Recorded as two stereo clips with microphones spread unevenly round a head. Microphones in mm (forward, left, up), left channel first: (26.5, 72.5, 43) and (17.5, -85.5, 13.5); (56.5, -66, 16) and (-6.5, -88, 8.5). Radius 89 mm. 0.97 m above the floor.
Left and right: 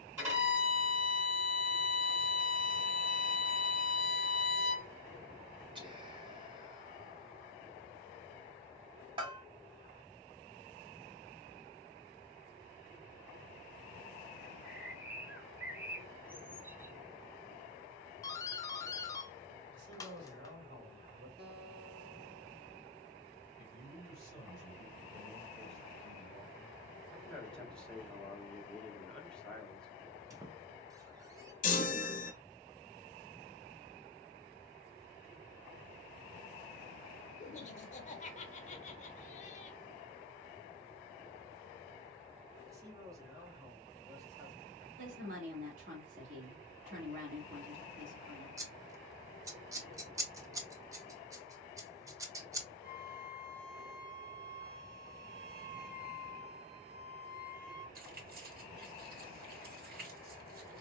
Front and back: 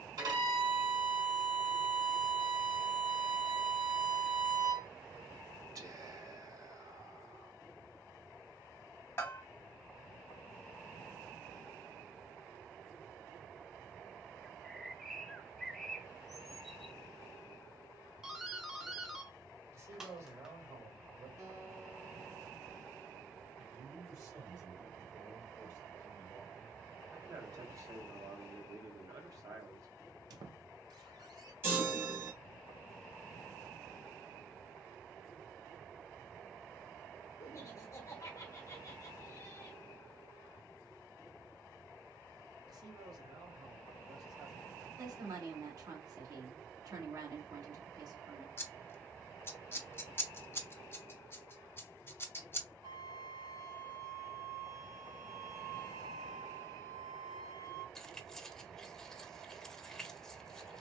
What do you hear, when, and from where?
0.2 s a violin: 165° right, 2.5 m
5.8 s whispering: 145° right, 1.1 m
9.2 s a bell: 40° right, 1.3 m
14.4 s a bird: 85° right, 0.8 m
18.2 s a doorbell: 150° left, 0.6 m
19.7 s a man speaking: 130° right, 2.5 m
21.4 s a guitar: 125° right, 2.5 m
23.6 s a man speaking: straight behind, 1.7 m
27.1 s a man speaking: straight behind, 1.1 m
30.3 s a squeak: 160° right, 0.7 m
31.6 s a chime: 130° left, 1.0 m
37.4 s laughter: 55° left, 1.0 m
42.7 s a man speaking: 160° right, 1.2 m
45.0 s a woman speaking: 135° right, 1.7 m
48.6 s scissors: 20° right, 0.7 m
52.8 s a flute: 175° right, 1.3 m
58.0 s keys jangling: 65° right, 1.1 m